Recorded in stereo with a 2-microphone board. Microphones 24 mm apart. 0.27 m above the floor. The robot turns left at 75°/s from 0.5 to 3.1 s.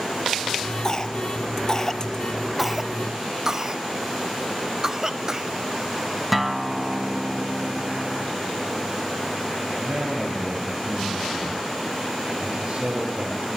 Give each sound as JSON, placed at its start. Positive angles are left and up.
{"t": 0.8, "sound": "a cough", "side_deg": 25, "distance_m": 1.0}
{"t": 6.3, "sound": "a guitar", "side_deg": -5, "distance_m": 1.0}
{"t": 9.8, "sound": "a man speaking", "side_deg": -55, "distance_m": 6.0}